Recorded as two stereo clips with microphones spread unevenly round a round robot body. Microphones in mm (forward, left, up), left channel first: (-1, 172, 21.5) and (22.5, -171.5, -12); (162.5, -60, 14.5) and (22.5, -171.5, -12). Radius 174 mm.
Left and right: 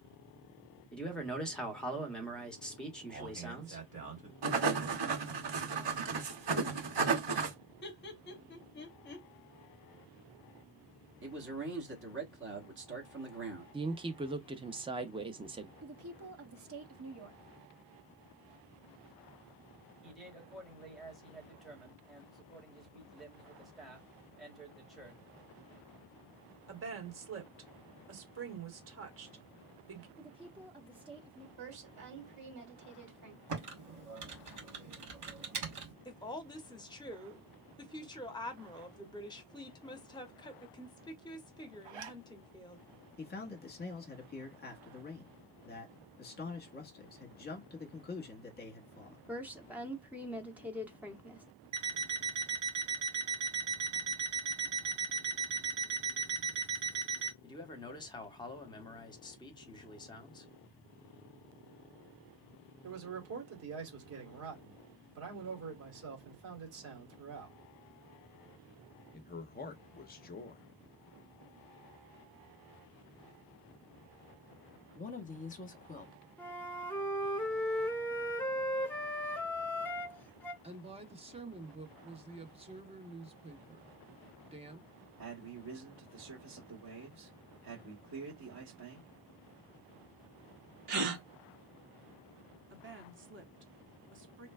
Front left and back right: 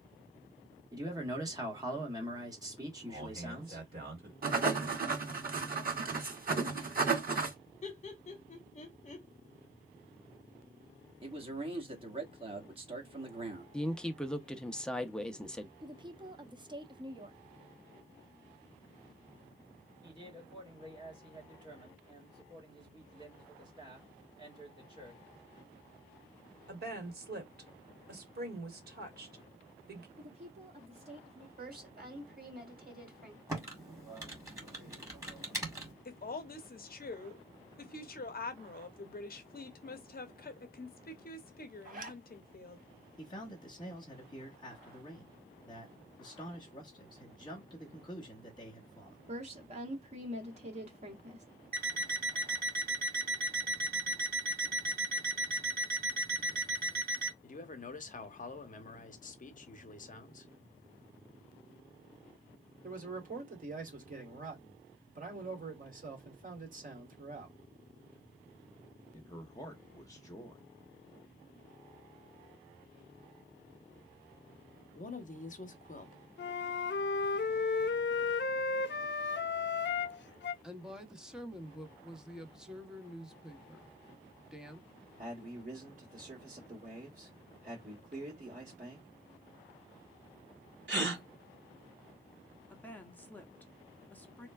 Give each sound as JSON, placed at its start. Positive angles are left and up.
{"t": 0.9, "sound": "a man speaking", "azimuth_deg": -170, "distance_m": 1.1}
{"t": 3.1, "sound": "a man speaking", "azimuth_deg": -135, "distance_m": 1.8}
{"t": 4.4, "sound": "writing", "azimuth_deg": -105, "distance_m": 2.0}
{"t": 7.8, "sound": "laughter", "azimuth_deg": 55, "distance_m": 1.0}
{"t": 11.2, "sound": "a man speaking", "azimuth_deg": -115, "distance_m": 1.6}
{"t": 13.7, "sound": "a woman speaking", "azimuth_deg": -65, "distance_m": 0.6}
{"t": 15.8, "sound": "a woman speaking", "azimuth_deg": -100, "distance_m": 1.0}
{"t": 20.0, "sound": "a man speaking", "azimuth_deg": -170, "distance_m": 1.4}
{"t": 26.7, "sound": "a woman speaking", "azimuth_deg": -135, "distance_m": 1.5}
{"t": 30.2, "sound": "a woman speaking", "azimuth_deg": -145, "distance_m": 1.1}
{"t": 31.6, "sound": "a woman speaking", "azimuth_deg": -120, "distance_m": 2.5}
{"t": 33.5, "sound": "typing on a keyboard", "azimuth_deg": -75, "distance_m": 1.8}
{"t": 36.0, "sound": "a woman speaking", "azimuth_deg": 15, "distance_m": 1.0}
{"t": 41.9, "sound": "a zipper", "azimuth_deg": -95, "distance_m": 1.3}
{"t": 43.2, "sound": "a man speaking", "azimuth_deg": 85, "distance_m": 1.2}
{"t": 49.3, "sound": "a woman speaking", "azimuth_deg": -165, "distance_m": 0.9}
{"t": 51.7, "sound": "an alarm clock", "azimuth_deg": -105, "distance_m": 1.6}
{"t": 57.4, "sound": "a man speaking", "azimuth_deg": 15, "distance_m": 0.9}
{"t": 62.8, "sound": "a man speaking", "azimuth_deg": -125, "distance_m": 1.8}
{"t": 69.1, "sound": "a man speaking", "azimuth_deg": 105, "distance_m": 0.6}
{"t": 74.9, "sound": "a woman speaking", "azimuth_deg": 35, "distance_m": 0.9}
{"t": 76.4, "sound": "a flute", "azimuth_deg": 10, "distance_m": 0.6}
{"t": 80.6, "sound": "a woman speaking", "azimuth_deg": -85, "distance_m": 0.8}
{"t": 85.2, "sound": "a man speaking", "azimuth_deg": -115, "distance_m": 2.0}
{"t": 90.9, "sound": "a gasp", "azimuth_deg": -125, "distance_m": 2.0}
{"t": 92.7, "sound": "a woman speaking", "azimuth_deg": -50, "distance_m": 1.4}